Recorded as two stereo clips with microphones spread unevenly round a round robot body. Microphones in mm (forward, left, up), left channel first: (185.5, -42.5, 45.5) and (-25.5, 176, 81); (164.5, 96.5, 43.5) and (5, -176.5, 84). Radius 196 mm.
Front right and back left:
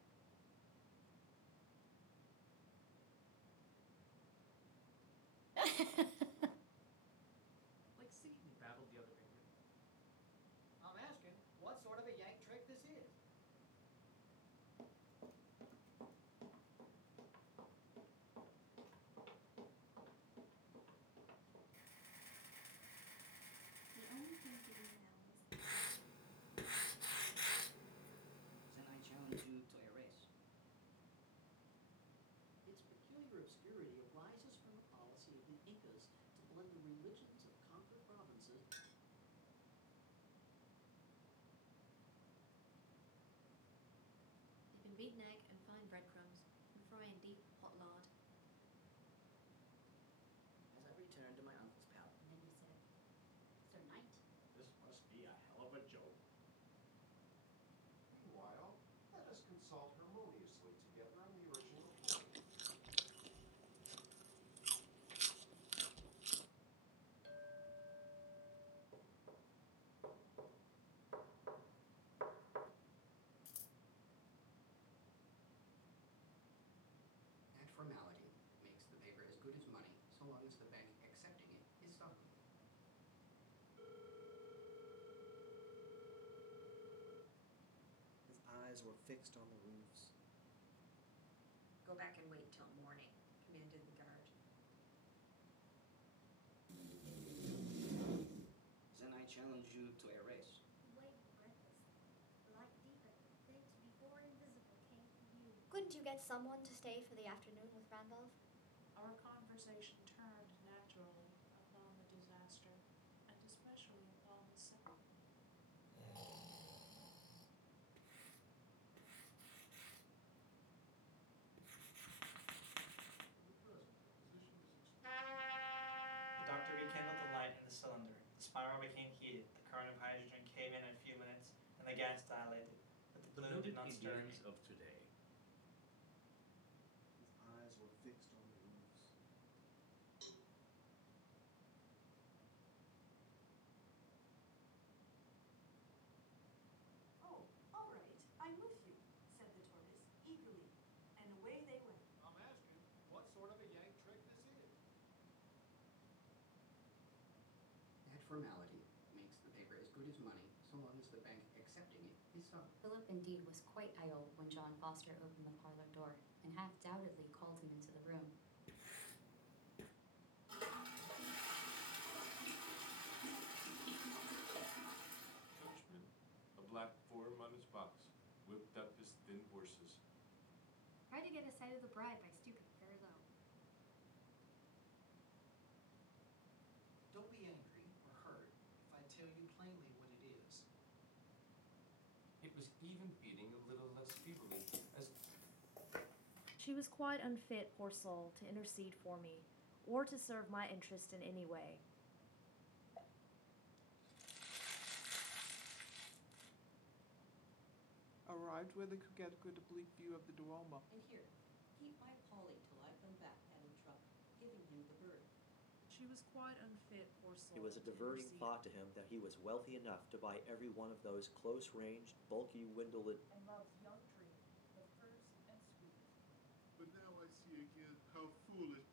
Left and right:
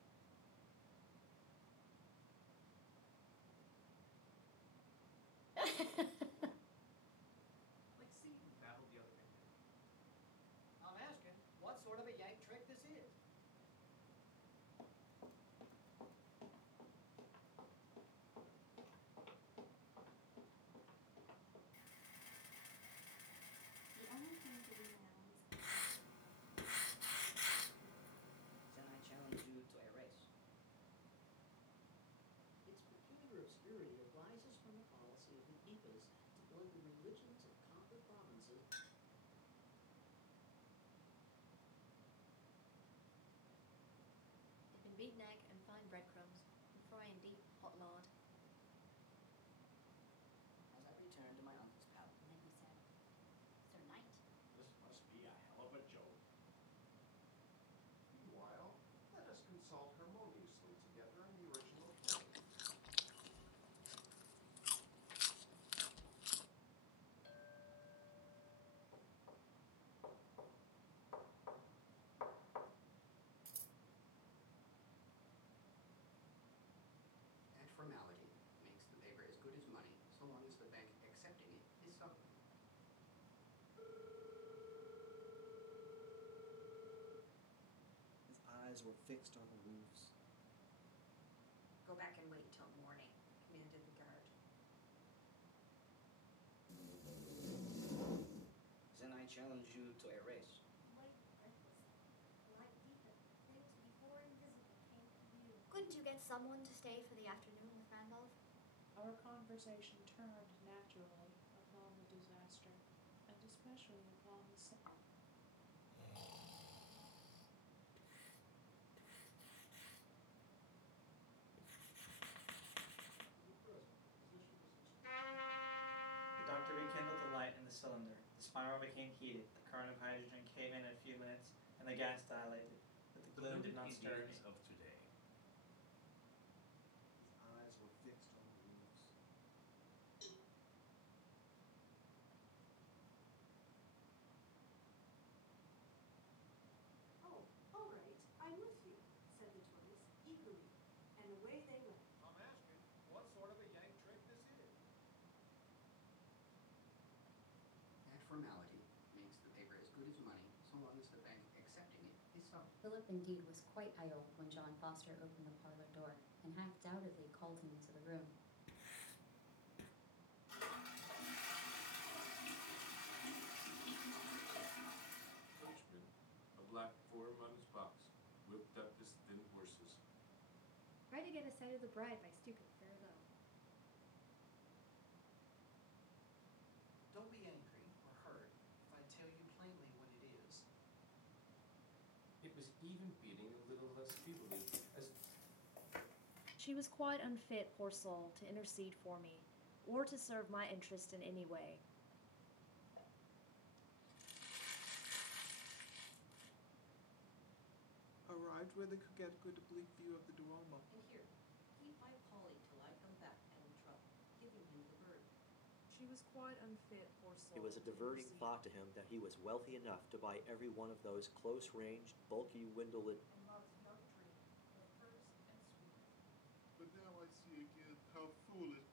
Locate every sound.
5.6 s a giggle: 145° left, 0.7 m
7.9 s a man speaking: 45° left, 4 m
10.8 s a man speaking: 80° left, 4 m
14.8 s running footsteps: 70° left, 1.3 m; by 21.6 s 90° left, 5 m
21.7 s a camera shutter: 55° left, 3.5 m
23.9 s a woman speaking: 75° left, 6 m
25.5 s writing: 25° left, 2.0 m
28.7 s a man speaking: 100° left, 1.4 m
32.7 s a man speaking: 125° left, 1.7 m
38.7 s a clink: 65° left, 2.5 m
44.7 s a woman speaking: 90° left, 1.8 m
50.7 s a man speaking: 80° left, 2 m
52.2 s a woman speaking: 80° left, 3 m
54.5 s a man speaking: 90° left, 4 m
58.1 s a man speaking: 120° left, 3 m
61.5 s chewing: 60° left, 0.6 m
67.2 s a clink: 85° left, 1.9 m
68.9 s knocking: 80° left, 1.8 m
73.5 s scissors: 55° right, 0.8 m
77.5 s a man speaking: 105° left, 3 m
83.8 s a ringtone: 105° left, 3.5 m
88.3 s a man speaking: 175° left, 0.9 m
91.8 s a woman speaking: 90° left, 2.5 m
96.7 s tape being pulled: 115° left, 1.2 m
98.9 s a man speaking: 105° left, 2.5 m
100.8 s a woman speaking: 85° left, 4.5 m
105.7 s a woman speaking: 40° left, 2 m
109.0 s a woman speaking: 145° left, 2.5 m
114.9 s snoring: 30° left, 2.5 m
118.0 s writing: 120° left, 1.8 m
123.4 s a man speaking: 80° left, 6 m
125.0 s a trumpet: 40° left, 4.5 m
126.4 s a man speaking: 135° left, 3.5 m
133.4 s a man speaking: 85° left, 1.7 m
137.2 s a man speaking: 85° left, 4.5 m
140.2 s a cowbell: 100° left, 2.5 m
147.2 s a woman speaking: 140° left, 3.5 m
152.2 s a man speaking: 105° left, 3 m
158.1 s a man speaking: 65° left, 4.5 m
162.8 s a woman speaking: 135° left, 2 m
168.7 s writing: 30° left, 2.5 m
170.5 s a toilet flushing: 60° left, 2.5 m
175.5 s a man speaking: 45° left, 4 m
181.1 s a woman speaking: 155° left, 1.8 m
187.1 s a man speaking: 105° left, 4 m
192.4 s a man speaking: 135° left, 3 m
194.1 s footsteps: 55° right, 0.7 m; by 196.5 s 60° left, 2.5 m
196.6 s a woman speaking: 25° left, 0.8 m
203.0 s crumpling: 40° left, 2 m
208.3 s a woman speaking: 45° left, 1.1 m
210.9 s a woman speaking: 60° left, 4 m
215.9 s a woman speaking: 125° left, 1.0 m
217.6 s a man speaking: 5° left, 1.0 m
223.3 s a woman speaking: 50° left, 5.5 m
226.8 s a man speaking: 95° left, 1.6 m